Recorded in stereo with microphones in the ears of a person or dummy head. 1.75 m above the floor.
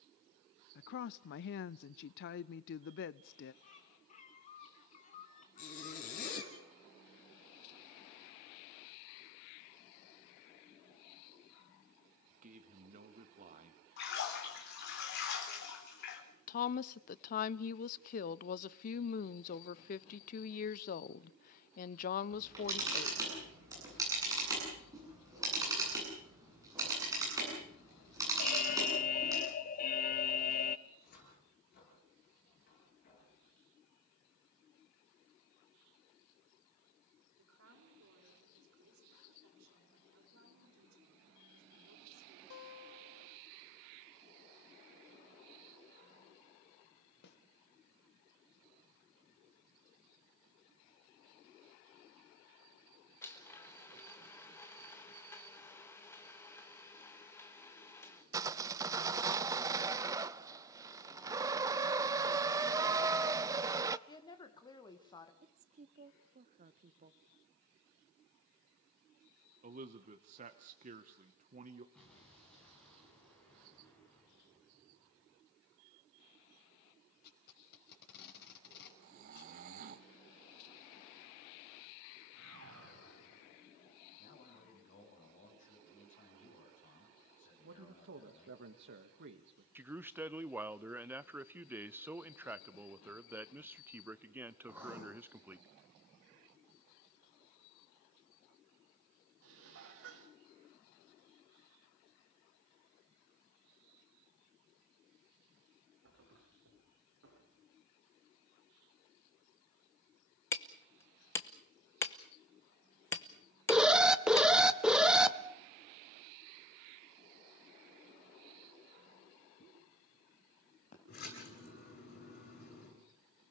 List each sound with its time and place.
0.8 s a woman speaking: 60° left (ahead or behind), 0.6 m
3.6 s a bird: 45° left (ahead or behind), 3.5 m
5.6 s a zipper: 45° left (ahead or behind), 3.5 m
12.3 s a man speaking: 45° right (ahead or behind), 1.8 m
14.0 s a splash: 65° left (ahead or behind), 3 m
16.5 s a woman speaking: 40° left (ahead or behind), 0.7 m
22.3 s a camera shutter: 10° right (ahead or behind), 10 m
28.4 s an alarm: 45° left (ahead or behind), 1.2 m
30.9 s a cupboard door: 55° left (ahead or behind), 9.5 m
37.4 s a woman speaking: 85° right, 7.5 m
42.5 s a guitar: 80° left, 1.1 m
47.2 s a snare drum: 60° left (ahead or behind), 2.0 m
53.2 s a blender: 15° left (ahead or behind), 1.2 m
58.3 s sawing: 20° right (ahead or behind), 0.6 m
64.1 s a woman speaking: 25° left (ahead or behind), 2.5 m
65.4 s a woman speaking: 40° right (ahead or behind), 0.7 m
69.6 s a man speaking: 45° right (ahead or behind), 1.1 m
72.0 s an explosion: 10° left (ahead or behind), 10 m
77.2 s tape being pulled: 55° left (ahead or behind), 4.5 m
79.0 s snoring: 45° right (ahead or behind), 0.8 m
82.3 s a whoosh: 80° right, 8 m
84.2 s a man speaking: 45° left (ahead or behind), 9.5 m
87.6 s a man speaking: 60° right (ahead or behind), 1.5 m
89.8 s a man speaking: 5° right (ahead or behind), 0.6 m
94.7 s writing: 5° right (ahead or behind), 7 m
99.4 s dishes clattering: 70° right (ahead or behind), 2.5 m
106.0 s a thud: 60° right (ahead or behind), 9.5 m
110.5 s hammering: 10° left (ahead or behind), 0.9 m
113.7 s an alarm: 5° right (ahead or behind), 0.8 m
119.6 s a pop: 45° left (ahead or behind), 4 m
121.1 s a splash: 55° left (ahead or behind), 9.5 m